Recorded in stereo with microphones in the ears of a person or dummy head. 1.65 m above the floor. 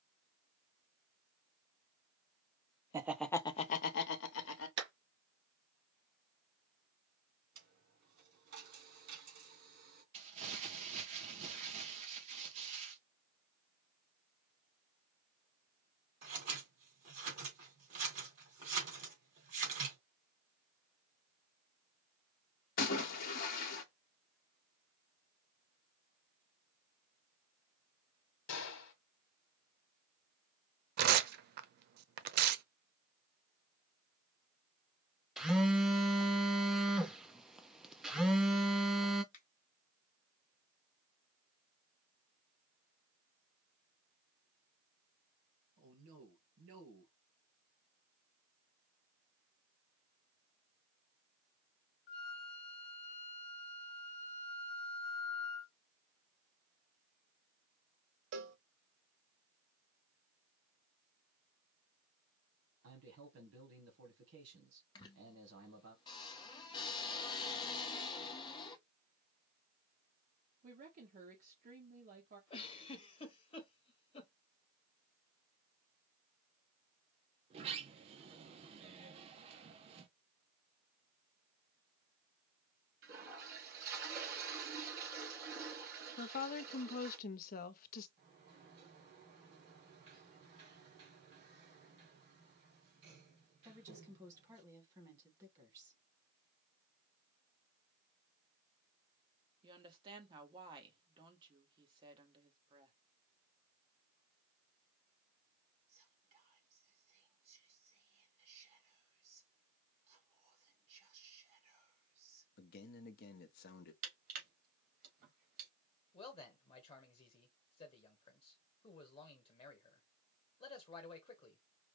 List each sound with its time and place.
2.9 s laughter: 15° right (ahead or behind), 0.6 m; by 4.7 s 80° left, 1.2 m
4.8 s a clap: 65° right (ahead or behind), 1.9 m
7.5 s a dropped coin: 55° right (ahead or behind), 2 m
10.1 s crumpling: 35° right (ahead or behind), 1.2 m
16.2 s scissors: 35° right (ahead or behind), 3 m
22.8 s a splash: 50° left (ahead or behind), 1.1 m
28.5 s a gunshot: 75° left (ahead or behind), 1.3 m
31.0 s tearing paper: 55° right (ahead or behind), 0.5 m
35.4 s a phone buzzing: centre (ahead or behind), 0.5 m
39.3 s a finger snap: 45° left (ahead or behind), 1.1 m
45.8 s a man speaking: 70° right (ahead or behind), 2.5 m
52.1 s a flute: 60° left (ahead or behind), 0.8 m
58.3 s a cowbell: 75° right (ahead or behind), 0.6 m
62.8 s a man speaking: 65° right (ahead or behind), 1.6 m
65.0 s a squeak: 25° left (ahead or behind), 1.0 m
70.6 s a woman speaking: 40° right (ahead or behind), 1.1 m
72.5 s a giggle: 35° left (ahead or behind), 1.2 m
77.5 s a sliding door: 30° right (ahead or behind), 0.6 m
83.0 s a toilet flushing: 55° right (ahead or behind), 3.5 m
86.2 s a woman speaking: 50° left (ahead or behind), 0.6 m
88.2 s a sliding door: 35° right (ahead or behind), 3 m
93.6 s a woman speaking: 15° right (ahead or behind), 2.0 m
99.6 s a woman speaking: 20° right (ahead or behind), 1.3 m
105.9 s whispering: 30° right (ahead or behind), 2 m
112.6 s a man speaking: 55° left (ahead or behind), 0.8 m
114.0 s crushing: 50° right (ahead or behind), 2 m
116.1 s a man speaking: 25° left (ahead or behind), 0.9 m